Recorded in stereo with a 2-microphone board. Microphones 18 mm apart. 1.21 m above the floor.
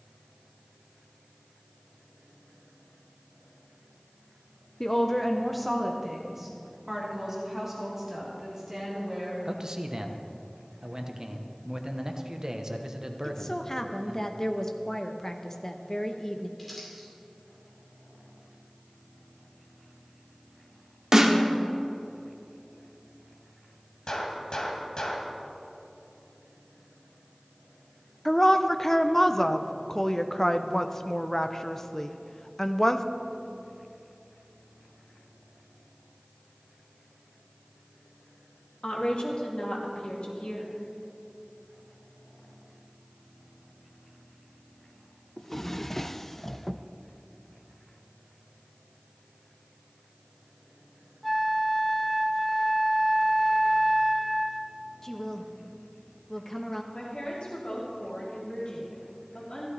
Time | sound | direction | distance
4.8 | a woman speaking | 35° left (ahead or behind) | 0.6 m
9.4 | a man speaking | 40° right (ahead or behind) | 1.1 m
13.2 | a woman speaking | 30° left (ahead or behind) | 1.0 m
16.6 | crumpling | 10° left (ahead or behind) | 5 m
21.1 | a snare drum | 30° right (ahead or behind) | 1.1 m
24.1 | a gunshot | 45° left (ahead or behind) | 1.9 m
28.2 | a woman speaking | 25° left (ahead or behind) | 0.7 m
38.8 | a woman speaking | 75° left (ahead or behind) | 2.5 m
45.4 | a drawer | 20° left (ahead or behind) | 0.5 m
51.2 | a flute | 10° left (ahead or behind) | 1.1 m
55.0 | a woman speaking | 20° left (ahead or behind) | 1.3 m
56.9 | a woman speaking | 65° left (ahead or behind) | 2.5 m